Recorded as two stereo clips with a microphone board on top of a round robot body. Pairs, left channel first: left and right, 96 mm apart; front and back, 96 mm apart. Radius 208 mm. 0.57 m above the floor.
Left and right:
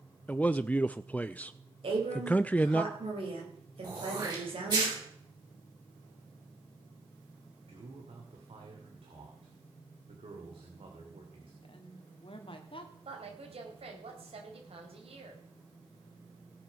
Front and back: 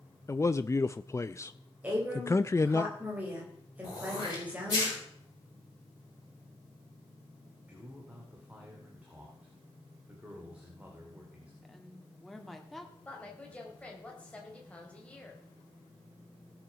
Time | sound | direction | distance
0.3 | a man speaking | 25° left | 0.7 m
1.8 | a woman speaking | 105° right | 4.5 m
3.8 | throat clearing | 50° right | 5.5 m
7.7 | a man speaking | 105° right | 2.5 m
11.6 | a woman speaking | 85° left | 2.5 m
13.1 | a woman speaking | 80° right | 3.5 m